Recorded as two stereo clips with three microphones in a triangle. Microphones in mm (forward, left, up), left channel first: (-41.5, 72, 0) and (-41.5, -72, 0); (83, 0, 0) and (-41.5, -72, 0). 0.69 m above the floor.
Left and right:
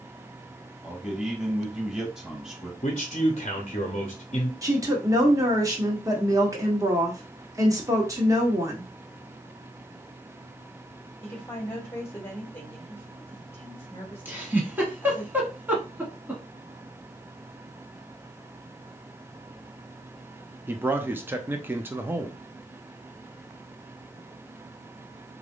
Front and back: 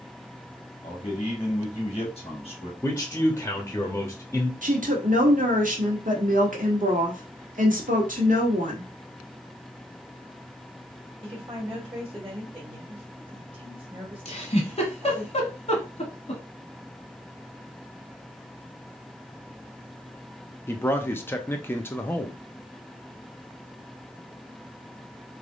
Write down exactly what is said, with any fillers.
I'll get even with you yet, Tom Swift. Which do you count your most in... She took no nourishment but milk and broth, and spoke to no one. You can find no trace of anything. Tense, nervous. He brought his technique into the home.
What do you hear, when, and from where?
0.8 s a man speaking: 5° right, 1.8 m
2.8 s a man speaking: 95° left, 0.8 m
4.6 s a woman speaking: 155° right, 1.3 m
11.2 s a woman speaking: 160° left, 1.6 m
14.2 s a giggle: 15° right, 1.3 m
20.7 s a man speaking: 30° right, 0.6 m